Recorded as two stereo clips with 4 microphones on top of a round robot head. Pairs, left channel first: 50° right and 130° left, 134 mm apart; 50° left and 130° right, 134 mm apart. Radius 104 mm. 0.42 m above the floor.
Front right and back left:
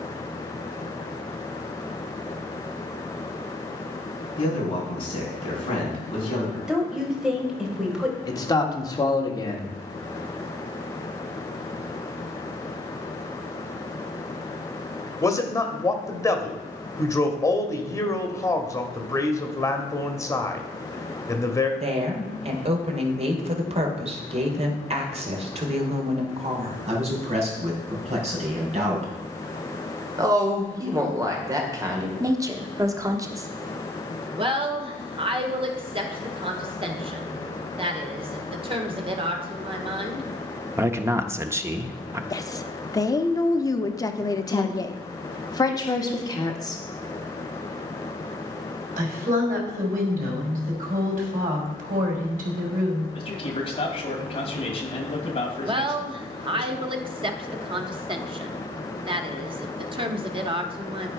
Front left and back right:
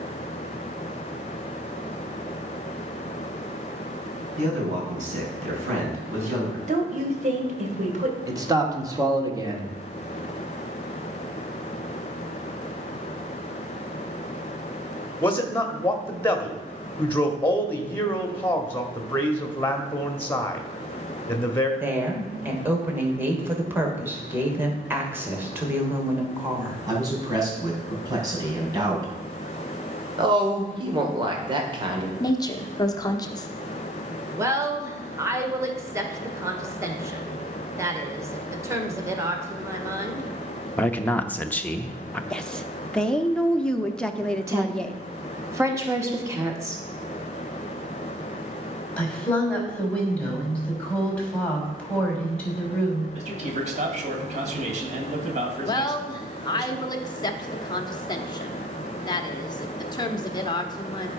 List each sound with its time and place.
4.4 s a man speaking: 100° right, 4.5 m
6.7 s a woman speaking: 145° right, 2 m
8.3 s a man speaking: 90° right, 1.7 m
15.2 s a man speaking: 5° right, 1.4 m
21.8 s a woman speaking: 160° left, 2 m
26.9 s a man speaking: 170° left, 3 m
30.2 s a woman speaking: 175° right, 2 m
32.2 s a woman speaking: 85° left, 1.2 m
34.4 s a woman speaking: 165° left, 1.9 m
40.8 s a man speaking: 105° left, 0.8 m
42.3 s a woman speaking: 25° right, 0.9 m
44.5 s a woman speaking: 85° right, 1.3 m
49.0 s a woman speaking: 130° left, 3 m
53.1 s a man speaking: 100° right, 2.5 m
55.6 s a woman speaking: 95° left, 1.1 m